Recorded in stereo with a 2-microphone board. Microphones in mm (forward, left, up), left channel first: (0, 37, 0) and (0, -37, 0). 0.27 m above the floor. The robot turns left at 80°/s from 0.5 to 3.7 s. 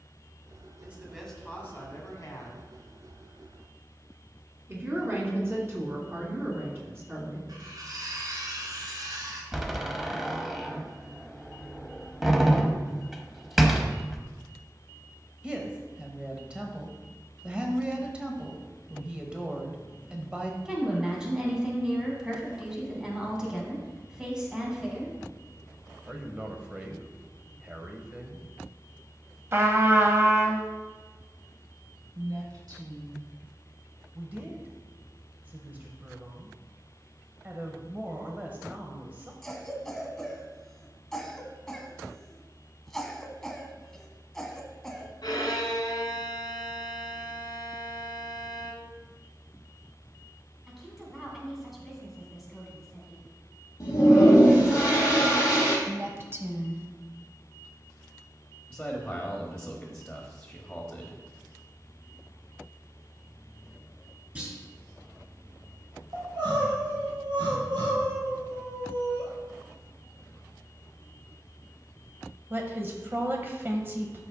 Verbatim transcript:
If your arrangements at tour are your arrangements, Irving. His Henrietta Temple, the Henrietta Temple whom he adored, and by... Can you imagine anything nearer perfect beauty than Emma altogether, face and figure? Are you not afraid of hairy things? Neptune. We did, said Mister Furlong, at a more or less nominal sum. I can't allow any such business as this, Cody, said he. Neptune. Beside a pile of the silken stuffs, she halted. Let his frolic fancy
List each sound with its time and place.
0.8 s a man speaking: 150° right, 2 m; by 2.6 s 65° left, 2 m
4.7 s a woman speaking: 35° right (ahead or behind), 2.5 m
7.5 s cutlery clinking: 60° right (ahead or behind), 1.9 m
9.5 s a door slam: 5° right (ahead or behind), 0.9 m
15.4 s a woman speaking: 15° right (ahead or behind), 1.2 m
20.6 s a woman speaking: 10° right (ahead or behind), 2 m
26.1 s a man speaking: 15° right (ahead or behind), 1.0 m
29.5 s a trumpet: 35° right (ahead or behind), 0.9 m
32.1 s a woman speaking: 65° right (ahead or behind), 3.5 m
34.1 s a woman speaking: 25° right (ahead or behind), 0.9 m
39.4 s a cough: 5° left (ahead or behind), 1.6 m
45.2 s a violin: 65° left (ahead or behind), 1.6 m
50.7 s a woman speaking: centre (ahead or behind), 2.5 m
53.8 s a toilet flushing: 45° left (ahead or behind), 3.5 m
55.9 s a woman speaking: 30° right (ahead or behind), 1.2 m
58.7 s a man speaking: 10° left (ahead or behind), 1.1 m
64.3 s a clunk: 25° right (ahead or behind), 3.5 m
66.1 s crying: 75° right (ahead or behind), 2.5 m
72.5 s a woman speaking: 30° right (ahead or behind), 1.1 m